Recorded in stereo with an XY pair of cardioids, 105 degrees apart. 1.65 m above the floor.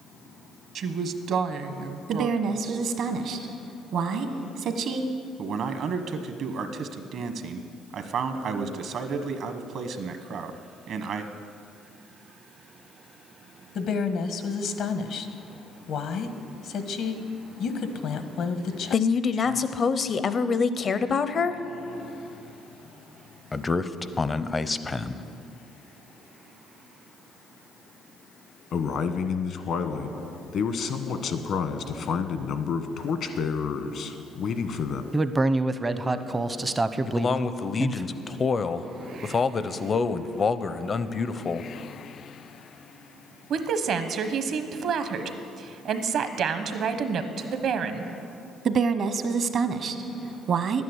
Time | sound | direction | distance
0.8 | a woman speaking | 65° right | 1.1 m
2.1 | a woman speaking | 70° right | 1.3 m
5.4 | a man speaking | 65° right | 1.1 m
13.8 | a woman speaking | 70° left | 1.3 m
18.9 | a woman speaking | 40° left | 0.7 m
23.5 | a man speaking | 20° left | 0.6 m
28.7 | a man speaking | 60° left | 1.2 m
35.1 | a man speaking | 20° right | 0.7 m
37.0 | a man speaking | 35° left | 0.7 m
43.5 | a woman speaking | 65° right | 1.1 m
48.6 | a woman speaking | 55° right | 0.9 m